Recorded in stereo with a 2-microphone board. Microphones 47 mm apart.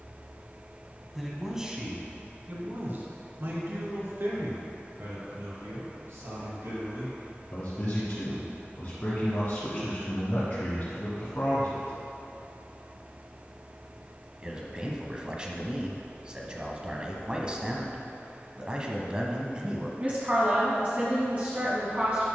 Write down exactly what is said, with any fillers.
And it was she! It was! My dear little Fairy!" cried out Pinocchio, sobbing bitterly. "I was busy too. I was breaking off switches from the nut trees to whip the frogs with." "It is a painful reflection to me," said Charles Darnay, quite astounded, "that I should have done him any work." Miss Carlyle, ascending the startling cost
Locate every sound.
1.1 s a man speaking: centre (ahead or behind), 1.4 m; by 7.1 s 75° right (ahead or behind), 4.5 m
7.5 s a man speaking: 40° left (ahead or behind), 1.9 m
14.4 s a man speaking: 20° right (ahead or behind), 1.1 m
20.0 s a woman speaking: 30° right (ahead or behind), 1.2 m